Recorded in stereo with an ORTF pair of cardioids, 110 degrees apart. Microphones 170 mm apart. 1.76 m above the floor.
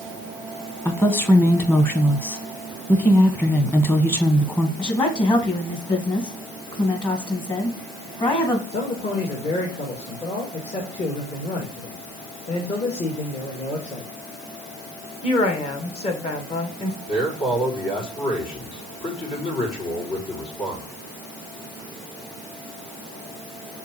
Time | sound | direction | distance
0.8 | a woman speaking | 15° left | 1.5 m
4.8 | a woman speaking | 30° left | 2.5 m
8.7 | a man speaking | 40° left | 2 m
15.2 | a woman speaking | 40° left | 2.0 m
17.1 | a man speaking | 60° left | 5 m